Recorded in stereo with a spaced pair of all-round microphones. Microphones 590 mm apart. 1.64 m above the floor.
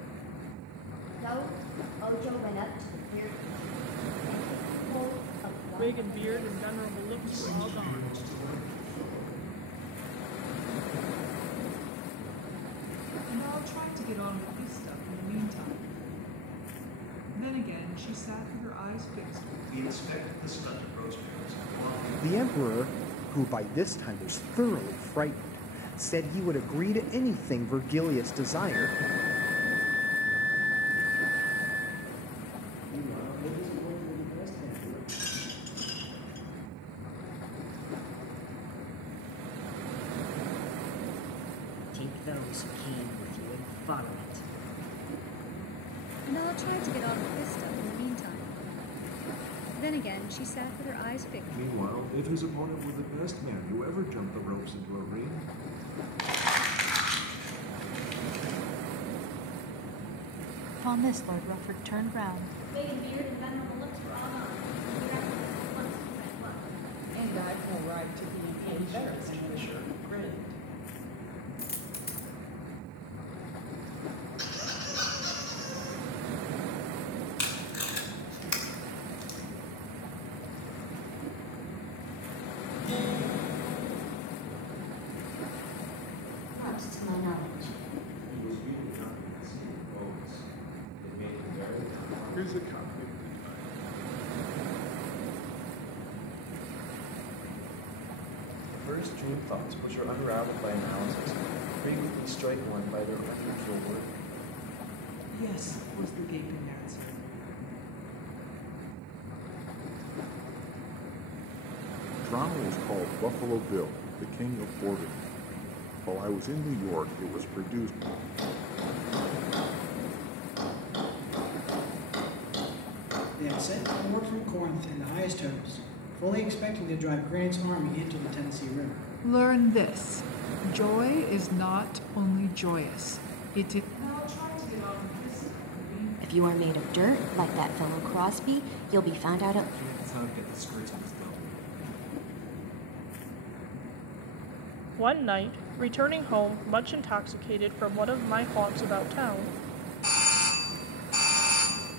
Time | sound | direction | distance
1.2 | a woman speaking | 55° left (ahead or behind) | 2 m
5.8 | a woman speaking | 20° right (ahead or behind) | 0.7 m
7.2 | a man speaking | 50° right (ahead or behind) | 9 m
13.3 | a woman speaking | 30° right (ahead or behind) | 1.3 m
19.7 | a man speaking | 30° left (ahead or behind) | 6.5 m
22.2 | a man speaking | 5° left (ahead or behind) | 0.6 m
28.7 | a flute | 15° left (ahead or behind) | 0.8 m
32.9 | a man speaking | 20° left (ahead or behind) | 3 m
35.1 | a rattle | 25° left (ahead or behind) | 2 m
41.9 | a man speaking | 25° left (ahead or behind) | 1.3 m
46.3 | a woman speaking | 20° left (ahead or behind) | 0.5 m
51.5 | a man speaking | 30° right (ahead or behind) | 1.8 m
56.2 | crumpling | 45° right (ahead or behind) | 3 m
60.8 | a woman speaking | 40° right (ahead or behind) | 0.5 m
62.7 | a woman speaking | 25° left (ahead or behind) | 4.5 m
67.1 | a woman speaking | 65° right (ahead or behind) | 1.2 m
68.6 | a woman speaking | 70° right (ahead or behind) | 3 m
71.6 | a dropped coin | 15° left (ahead or behind) | 2 m
74.4 | a squeak | 25° right (ahead or behind) | 6.5 m
77.4 | tape being pulled | 40° left (ahead or behind) | 3.5 m
82.8 | a guitar | 10° left (ahead or behind) | 1.7 m
86.5 | a woman speaking | 45° left (ahead or behind) | 5 m
88.3 | a man speaking | 70° right (ahead or behind) | 5.5 m
92.3 | a man speaking | 20° left (ahead or behind) | 2 m
98.7 | a man speaking | 75° right (ahead or behind) | 2.0 m
105.3 | a woman speaking | 35° left (ahead or behind) | 1.5 m
112.2 | a man speaking | 5° right (ahead or behind) | 0.6 m
118.0 | a thud | 70° right (ahead or behind) | 5.5 m
123.4 | a man speaking | 20° left (ahead or behind) | 3 m
129.2 | a woman speaking | 30° left (ahead or behind) | 0.6 m
133.9 | a woman speaking | 30° right (ahead or behind) | 5 m
136.2 | a woman speaking | 40° right (ahead or behind) | 0.6 m
139.7 | a man speaking | 30° right (ahead or behind) | 1.7 m
145.0 | a woman speaking | 60° right (ahead or behind) | 0.5 m
150.0 | a doorbell | 50° left (ahead or behind) | 2.5 m